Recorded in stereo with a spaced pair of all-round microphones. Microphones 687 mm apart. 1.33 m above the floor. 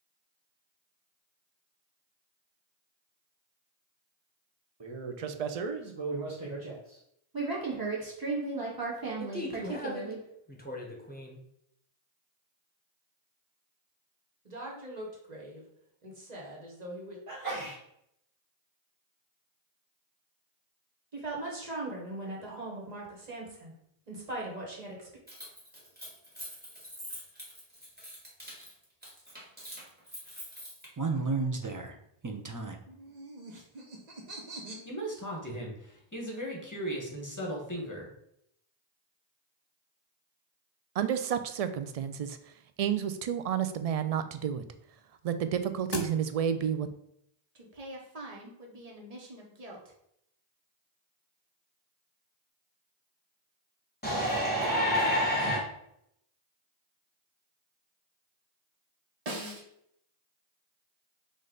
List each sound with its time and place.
4.8 s a man speaking: 40° right (ahead or behind), 0.8 m; by 7.0 s 15° right (ahead or behind), 1.5 m
7.3 s a woman speaking: 30° right (ahead or behind), 1.6 m
9.2 s a man speaking: 15° left (ahead or behind), 0.9 m
14.4 s a woman speaking: 75° right (ahead or behind), 1.4 m
17.3 s a sneeze: 50° right (ahead or behind), 1.9 m
21.1 s a woman speaking: 70° right (ahead or behind), 1.5 m
25.3 s keys jangling: 15° right (ahead or behind), 1.4 m
31.0 s a man speaking: 30° right (ahead or behind), 0.6 m
32.9 s laughter: 75° right (ahead or behind), 1.0 m
34.9 s a man speaking: 25° left (ahead or behind), 1.3 m
41.0 s a woman speaking: 65° right (ahead or behind), 0.5 m
45.9 s a thud: 40° left (ahead or behind), 0.7 m
47.5 s a woman speaking: 60° right (ahead or behind), 1.1 m
54.0 s a shout: 15° left (ahead or behind), 2.5 m
59.3 s a snare drum: 65° right (ahead or behind), 1.1 m